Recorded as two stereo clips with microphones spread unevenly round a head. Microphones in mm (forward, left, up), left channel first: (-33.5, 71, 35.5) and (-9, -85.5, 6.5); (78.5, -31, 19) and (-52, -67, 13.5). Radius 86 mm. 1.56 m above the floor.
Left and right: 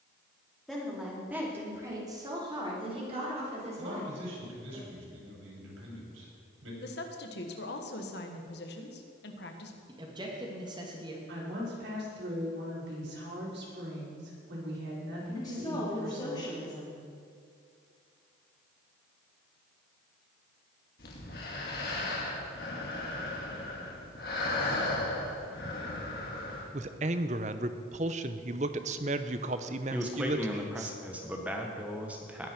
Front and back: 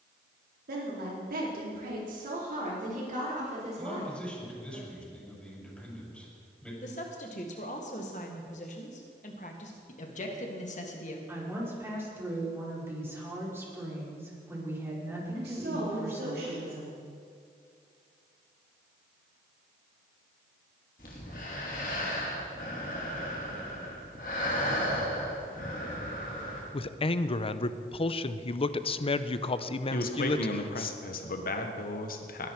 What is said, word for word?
Then the lad begged and prayed so hard that he got off with his What life. additional conditions make the League independent? Ma- The substitutes were also assigned new positions and practiced the objective necessity of I once passed through one of these hard springs when we had nothing to eat or socialism. With anger and repulsion, he looked at Smerdyukov's He immense was quaking on the eloquence. precipice of a bad Belarus attack.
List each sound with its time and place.
0.7 s a woman speaking: 175° right, 4 m; by 4.8 s 120° right, 6.5 m
3.8 s a man speaking: 65° right, 7 m
6.8 s a woman speaking: 65° left, 1.6 m
9.9 s a man speaking: 15° right, 2.5 m
11.3 s a woman speaking: 90° right, 5 m
15.3 s a woman speaking: 165° left, 3 m
21.0 s breathing: 60° left, 2.5 m
26.7 s a man speaking: 25° right, 0.7 m
29.9 s a man speaking: straight ahead, 1.4 m